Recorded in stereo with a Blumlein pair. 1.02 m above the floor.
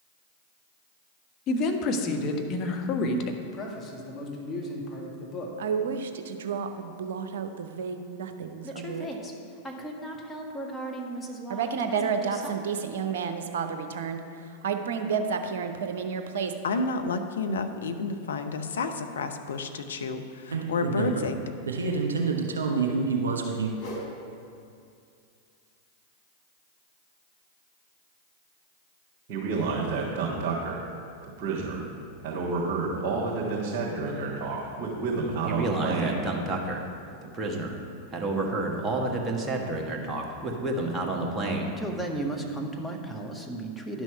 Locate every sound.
1.5 s a woman speaking: 35° left, 1.2 m
3.4 s a man speaking: 25° left, 2 m
5.6 s a woman speaking: 60° right, 0.7 m
8.6 s a woman speaking: 10° left, 1.6 m
11.5 s a woman speaking: 60° right, 0.8 m
16.6 s a woman speaking: 65° left, 0.7 m
20.5 s a man speaking: 70° right, 1.3 m
23.8 s a whoosh: 50° left, 4 m
29.3 s a man speaking: 45° right, 1.6 m
35.5 s a man speaking: 20° right, 1.5 m
41.6 s a man speaking: 5° left, 1.3 m